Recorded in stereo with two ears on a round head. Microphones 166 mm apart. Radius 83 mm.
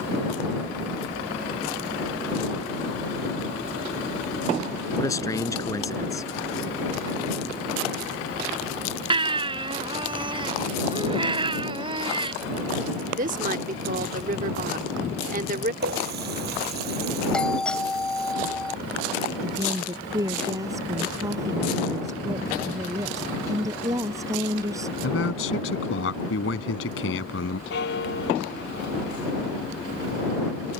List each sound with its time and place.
5.0 s a man speaking: 20° left (ahead or behind)
9.1 s a baby crying: 25° right (ahead or behind)
13.1 s a woman speaking: 45° right (ahead or behind)
15.8 s a running tap: 60° right (ahead or behind)
17.3 s a doorbell: 5° left (ahead or behind)
19.4 s a woman speaking: 20° right (ahead or behind)
25.0 s a man speaking: 75° left (ahead or behind)
27.7 s a bell: 65° left (ahead or behind)